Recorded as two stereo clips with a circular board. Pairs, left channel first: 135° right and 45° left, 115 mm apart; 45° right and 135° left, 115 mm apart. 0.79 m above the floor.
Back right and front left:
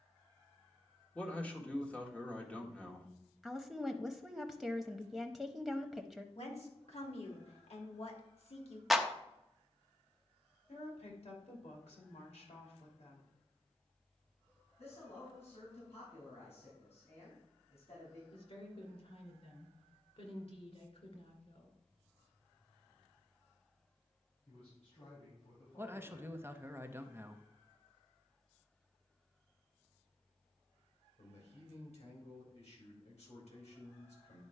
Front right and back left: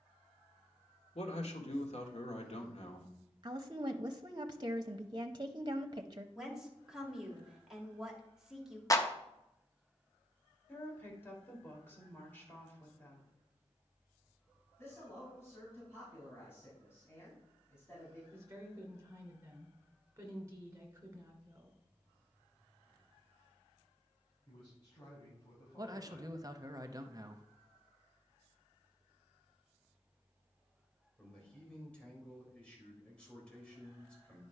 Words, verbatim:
What I shall do without her, I don't know. Allison went whistling upstairs and began taking down the picture. Whence come you, and what seek you? Vera picked up the books and marched off with them. This alone will serve to popularize sickness, and instead of being... It was very good and kind of them, but indeed I could not go. He was striving for the... What I shall do without her, I don't know. From the heaving tangle issued exhortations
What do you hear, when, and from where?
1.1 s a man speaking: 55° right, 1.6 m
3.4 s a woman speaking: 135° left, 0.7 m
6.3 s a woman speaking: 140° right, 2 m
8.9 s a clap: 45° right, 0.8 m
10.7 s a woman speaking: 115° right, 2.5 m
14.8 s a man speaking: 115° right, 4.5 m
18.3 s a woman speaking: 160° right, 2.5 m
24.5 s a man speaking: 125° right, 5.5 m
25.8 s a man speaking: 100° left, 0.7 m
31.2 s a man speaking: 125° right, 4 m